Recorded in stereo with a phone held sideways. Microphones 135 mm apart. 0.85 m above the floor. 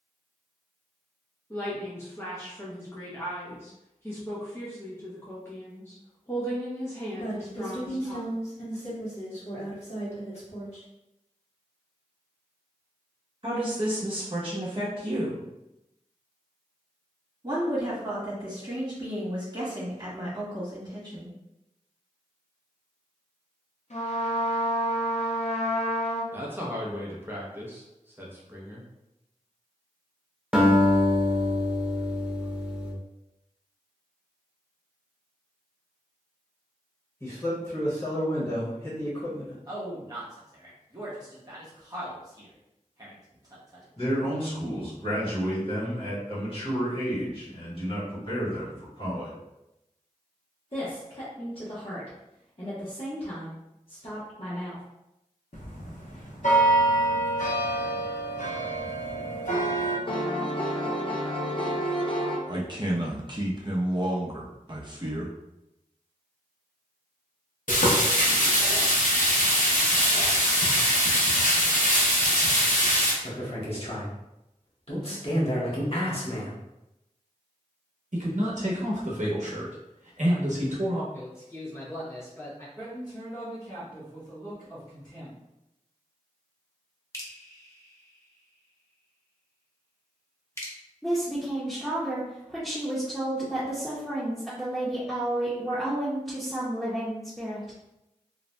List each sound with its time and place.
1.5 s a woman speaking: 15° left (ahead or behind), 0.7 m
7.2 s a woman speaking: 50° left (ahead or behind), 1.5 m
13.4 s a woman speaking: 40° right (ahead or behind), 0.7 m
17.4 s a woman speaking: 30° right (ahead or behind), 1.4 m
23.9 s a trumpet: 55° left (ahead or behind), 0.6 m
26.3 s a man speaking: 15° right (ahead or behind), 0.6 m
30.5 s a guitar: 5° right (ahead or behind), 0.6 m
37.2 s a man speaking: 20° left (ahead or behind), 1.0 m
39.7 s a man speaking: 30° right (ahead or behind), 0.8 m
44.0 s a man speaking: 40° left (ahead or behind), 1.6 m
50.7 s a woman speaking: 45° left (ahead or behind), 0.7 m
55.5 s a bell: 70° left (ahead or behind), 0.7 m
60.1 s a piano: 40° left (ahead or behind), 0.5 m
62.5 s a man speaking: 35° right (ahead or behind), 0.5 m
67.7 s frying: 75° left (ahead or behind), 0.7 m
73.2 s a man speaking: 45° left (ahead or behind), 0.9 m
78.1 s a man speaking: 65° right (ahead or behind), 0.7 m
81.1 s a man speaking: 20° left (ahead or behind), 1.1 m
82.8 s a man speaking: 30° left (ahead or behind), 1.2 m
87.1 s dripping: 20° left (ahead or behind), 0.7 m
91.0 s a woman speaking: centre (ahead or behind), 0.5 m